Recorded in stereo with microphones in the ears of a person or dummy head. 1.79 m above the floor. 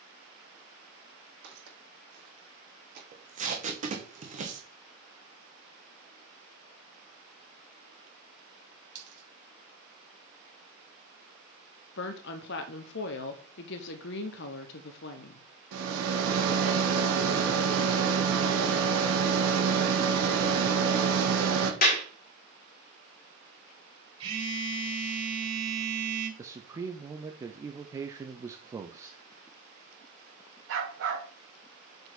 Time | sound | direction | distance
1.4 | footsteps | 65° right (ahead or behind) | 4.5 m
3.1 | tape being pulled | 35° right (ahead or behind) | 1.4 m
8.9 | a dropped coin | 40° right (ahead or behind) | 4.5 m
12.0 | a woman speaking | 65° left (ahead or behind) | 1.1 m
15.7 | a rattle | 70° right (ahead or behind) | 1.6 m
21.8 | a clap | 50° left (ahead or behind) | 2 m
24.2 | a phone buzzing | 40° right (ahead or behind) | 4 m
26.4 | a man speaking | 10° right (ahead or behind) | 0.5 m
30.7 | a dog barking | 60° right (ahead or behind) | 3 m